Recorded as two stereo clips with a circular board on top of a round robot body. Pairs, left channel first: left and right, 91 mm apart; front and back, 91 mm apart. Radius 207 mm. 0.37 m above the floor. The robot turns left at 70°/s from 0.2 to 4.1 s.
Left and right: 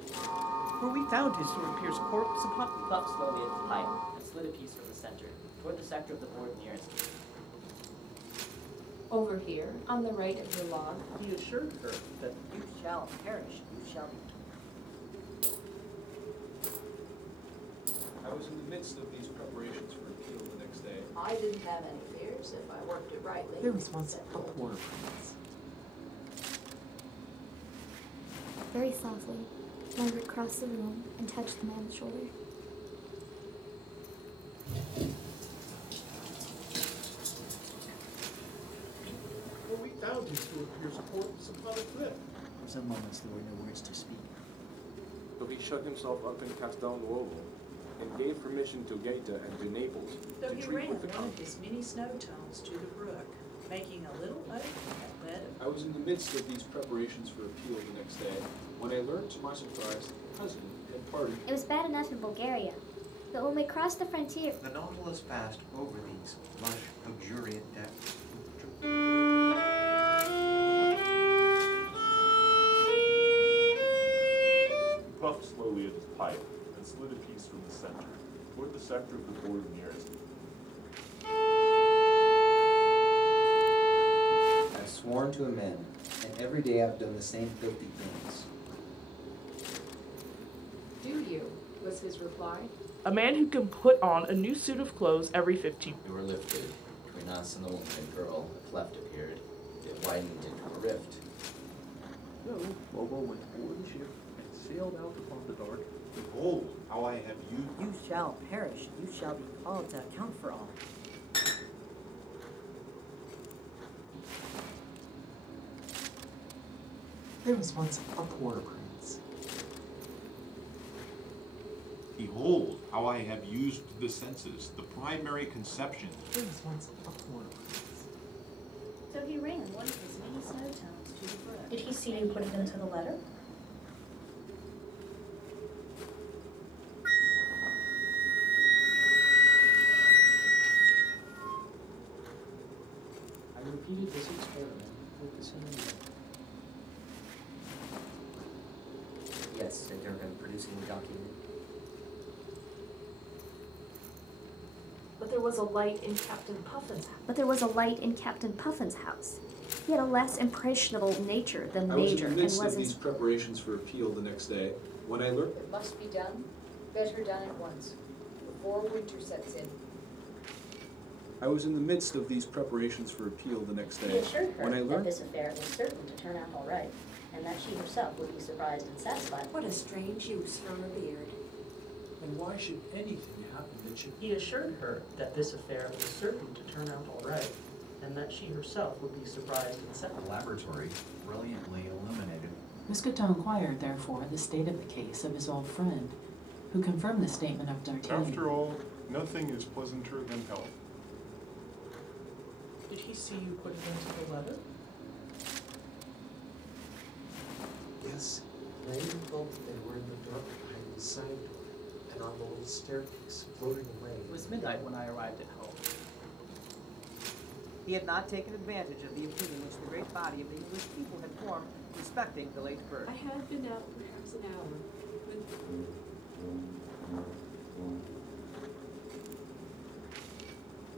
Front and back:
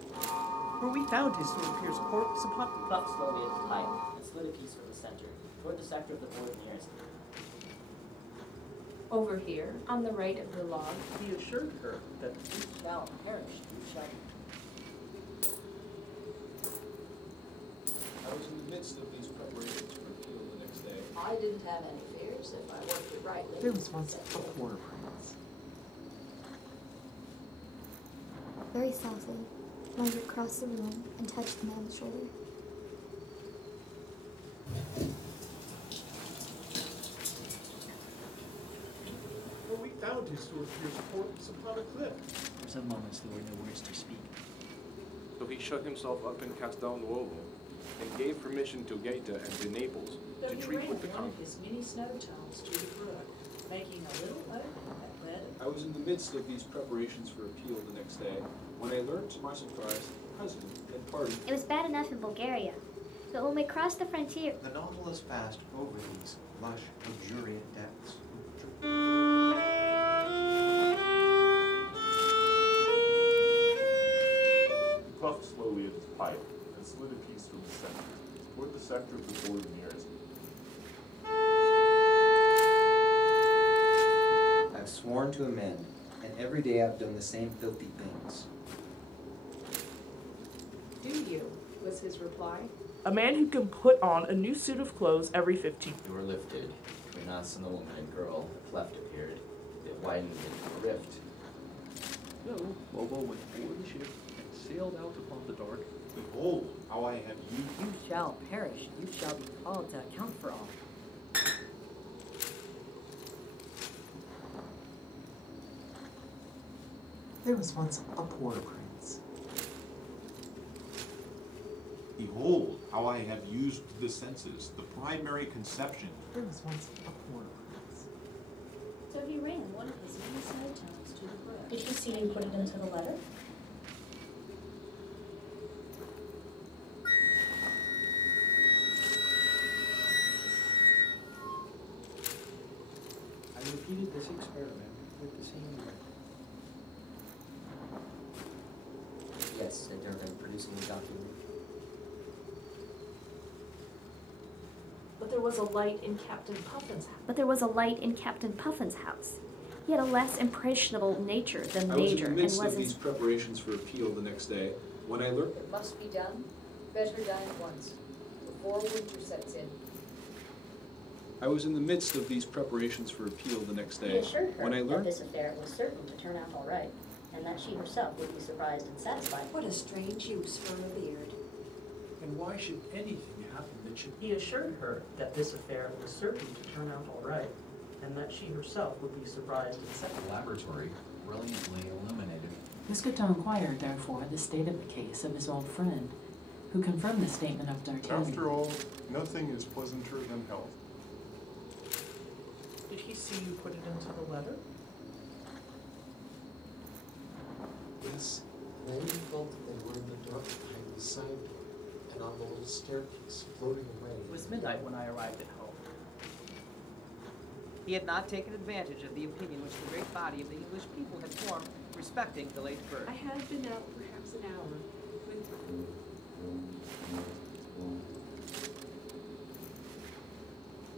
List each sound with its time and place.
0.8 s a man speaking: 105° right, 0.8 m; by 2.7 s 130° left, 0.8 m
2.8 s a man speaking: 80° left, 1.6 m; by 6.9 s 15° right, 1.6 m
9.1 s a woman speaking: 85° left, 2.5 m
11.2 s a woman speaking: 50° right, 1.3 m
12.5 s a man speaking: 15° left, 1.8 m
14.3 s a dropped coin: 65° right, 0.8 m
18.2 s a man speaking: 10° left, 2.5 m
21.1 s a woman speaking: 35° left, 3 m
23.6 s a woman speaking: 60° right, 1.0 m
28.7 s a woman speaking: 35° right, 0.9 m
34.7 s running footsteps: 75° right, 0.8 m; by 39.9 s 30° left, 2.5 m
39.7 s a man speaking: 125° left, 2 m
42.6 s a man speaking: 105° left, 0.9 m
45.4 s a man speaking: 85° right, 0.9 m
50.4 s a woman speaking: straight ahead, 2.0 m
55.6 s a man speaking: 60° left, 3 m
61.5 s a woman speaking: 105° left, 1.1 m
64.6 s a man speaking: 30° left, 2 m
68.8 s a violin: 125° left, 1.5 m
75.0 s a man speaking: 30° right, 1.7 m
81.2 s a violin: 145° left, 1.4 m
84.7 s a man speaking: 90° left, 1.6 m
91.0 s a woman speaking: 55° left, 2.5 m
93.0 s a woman speaking: 145° right, 0.8 m
96.0 s a man speaking: 60° left, 3 m
102.5 s a man speaking: 80° left, 0.9 m
106.2 s a man speaking: 45° left, 2.5 m
107.8 s a man speaking: 55° right, 0.9 m
111.3 s a clink: 105° left, 1.2 m
117.5 s a woman speaking: 45° right, 1.5 m
122.2 s a man speaking: 145° left, 1.6 m
126.3 s a woman speaking: 45° left, 1.0 m
129.1 s a woman speaking: 15° left, 3 m
131.7 s a woman speaking: 10° left, 2.5 m
137.1 s a flute: 10° right, 1.8 m
143.6 s a man speaking: 65° right, 1.2 m
149.5 s a man speaking: 25° right, 1.5 m
155.2 s a woman speaking: 25° left, 3 m
157.3 s a woman speaking: 125° left, 0.8 m
161.9 s a man speaking: 125° left, 2 m
165.6 s a woman speaking: 60° left, 3.5 m
171.4 s a man speaking: 80° right, 0.8 m
174.1 s a woman speaking: 40° left, 2.5 m
179.5 s a woman speaking: 25° left, 1.8 m
182.2 s a man speaking: 110° left, 2 m
184.2 s a woman speaking: 60° left, 3.5 m
190.2 s a man speaking: 25° left, 3 m
192.9 s a woman speaking: 55° left, 1.7 m
198.0 s a man speaking: 35° right, 1.4 m
202.9 s a woman speaking: 115° left, 1.9 m
208.0 s a man speaking: 35° left, 2.0 m
214.3 s a man speaking: 50° left, 1.3 m
217.9 s a man speaking: 105° right, 0.8 m
223.0 s a woman speaking: 100° left, 1.7 m
225.6 s a whoosh: 25° left, 2.0 m